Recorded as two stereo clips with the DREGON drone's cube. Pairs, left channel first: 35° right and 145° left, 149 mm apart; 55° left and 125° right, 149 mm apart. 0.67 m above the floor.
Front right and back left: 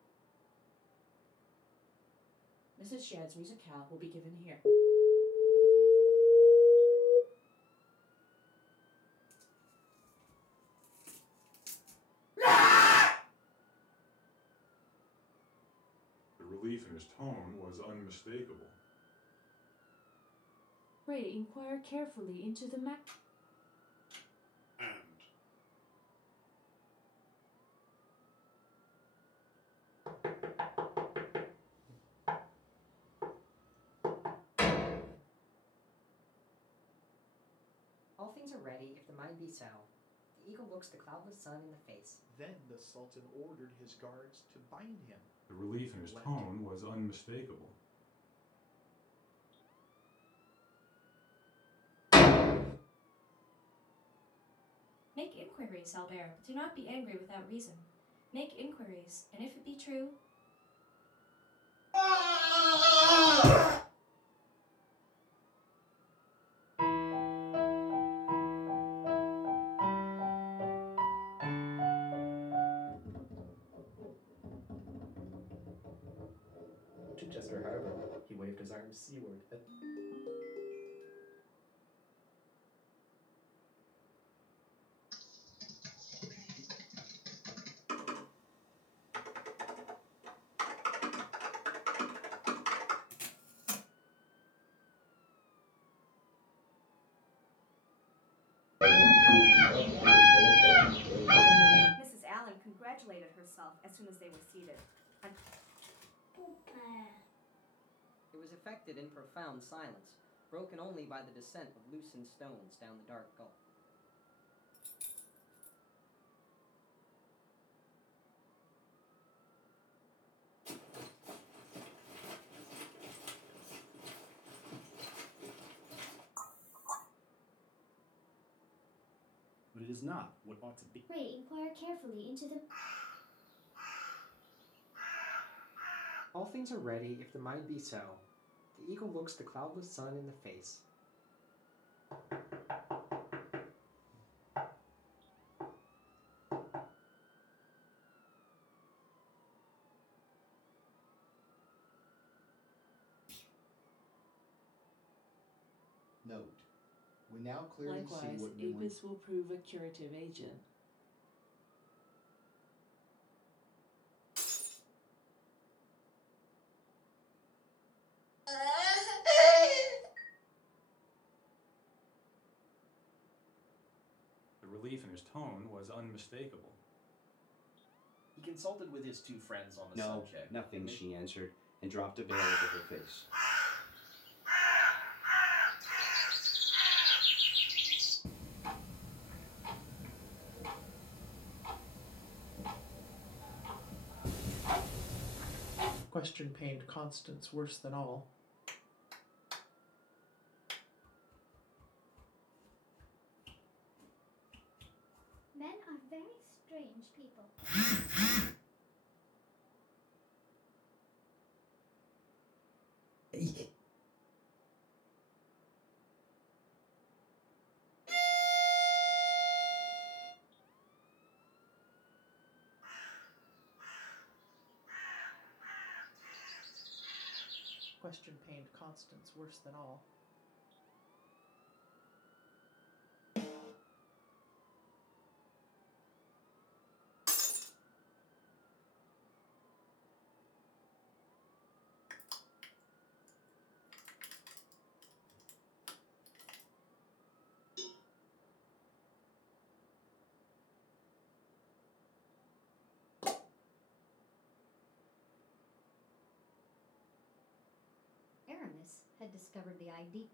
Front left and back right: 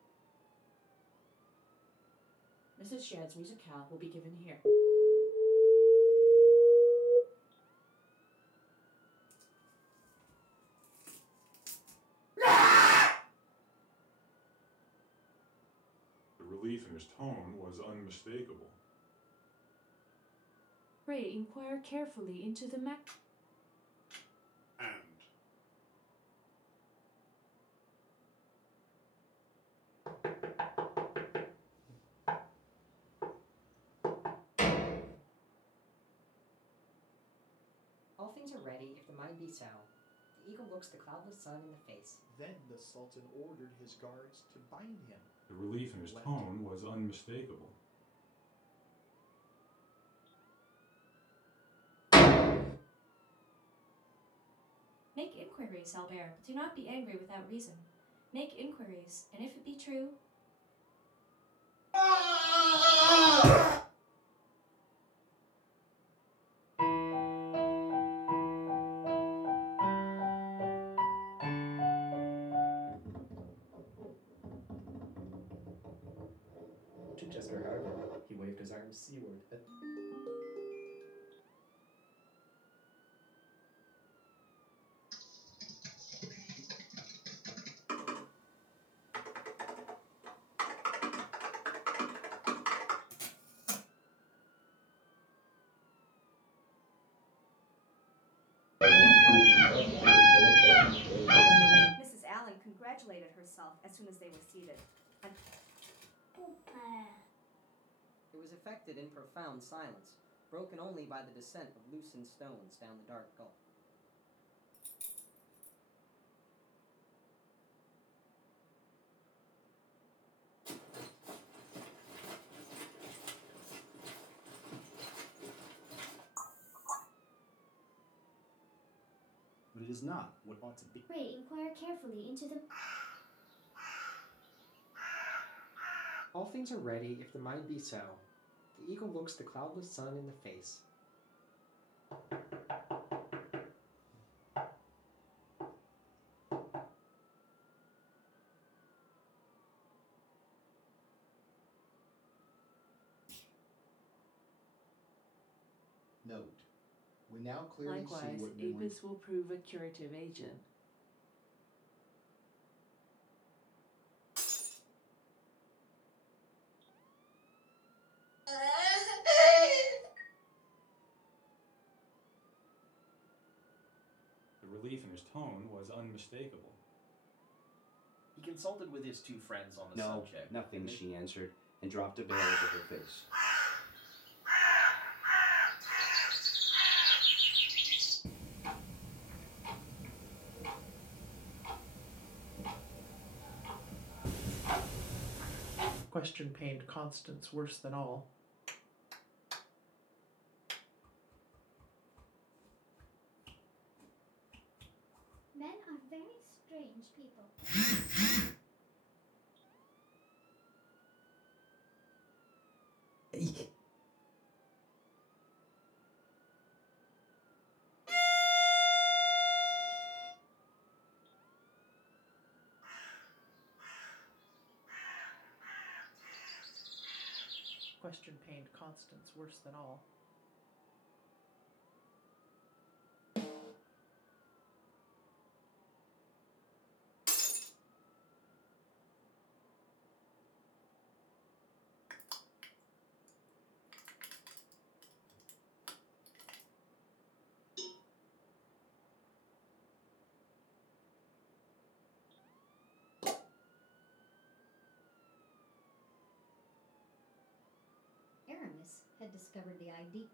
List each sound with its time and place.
2.8 s a woman speaking: 130° left, 1.1 m
4.7 s an alarm: 65° right, 1.6 m
9.3 s tearing paper: 125° left, 1.5 m
12.4 s a scream: 70° right, 0.9 m
16.4 s a man speaking: 35° right, 1.2 m
21.1 s a woman speaking: 40° right, 0.8 m
23.1 s a camera shutter: 160° left, 1.3 m
24.8 s a man speaking: 170° left, 1.8 m
30.1 s knocking: 105° left, 0.6 m
34.6 s a door slam: 40° left, 0.7 m
38.2 s a man speaking: 145° right, 1.1 m
42.3 s a man speaking: 70° left, 0.7 m
45.5 s a man speaking: 25° left, 1.2 m
52.1 s a door slam: 15° left, 0.6 m
55.1 s a woman speaking: 80° right, 1.7 m
61.9 s a scream: 175° left, 1.1 m
66.8 s a piano: 100° left, 0.7 m
72.9 s tapping: 45° right, 0.9 m
77.2 s a man speaking: 135° right, 1.5 m
79.7 s a ringtone: 65° right, 1.0 m
85.1 s typing on a keyboard: 135° right, 1.6 m
87.9 s typing on a keyboard: 160° left, 1.4 m
93.1 s tape being pulled: 5° right, 0.9 m
98.8 s a scream: 100° left, 0.9 m
102.0 s a woman speaking: 95° left, 0.7 m
104.3 s a crack: 105° right, 1.4 m
106.3 s a child speaking: 45° right, 1.0 m
108.3 s a man speaking: 105° right, 0.6 m
114.7 s keys jangling: 60° left, 0.5 m
120.7 s a rattle: straight behind, 1.4 m
126.4 s knocking: 85° left, 0.5 m
129.7 s a man speaking: 85° left, 0.6 m
131.1 s a woman speaking: 170° left, 1.2 m
132.7 s a bird: 35° right, 1.0 m
136.3 s a man speaking: 95° left, 0.6 m
142.1 s knocking: 85° left, 0.8 m
153.3 s a clunk: 170° left, 1.1 m
156.2 s a man speaking: 170° right, 1.6 m
157.8 s a woman speaking: 130° left, 0.6 m
164.4 s breaking glass: 165° left, 1.5 m
168.5 s a baby crying: 125° right, 1.1 m
170.2 s a chime: 15° left, 1.2 m
174.6 s a man speaking: 125° right, 0.7 m
178.4 s a man speaking: straight behind, 0.8 m
179.9 s a man speaking: 5° left, 0.8 m
182.3 s a bird: straight behind, 1.5 m
188.2 s ticking: 145° right, 1.7 m
194.2 s ticking: 160° right, 2.0 m
196.1 s a woman speaking: 55° right, 0.6 m
198.7 s a clap: 160° right, 1.4 m
201.0 s a whoosh: 160° left, 1.4 m
205.5 s a woman speaking: 140° right, 1.0 m
207.6 s a phone buzzing: 65° left, 0.6 m
213.3 s breathing: 150° left, 0.6 m
218.1 s a violin: 140° left, 1.1 m
222.8 s a bird: 170° right, 1.8 m
228.0 s a woman speaking: 170° left, 0.5 m
233.4 s a snare drum: straight ahead, 0.6 m
237.3 s breaking glass: 75° left, 0.6 m
242.1 s crushing: 45° right, 0.7 m
247.8 s a cowbell: 85° right, 1.2 m
253.2 s a pop: 110° right, 1.0 m
258.5 s a woman speaking: 65° left, 0.7 m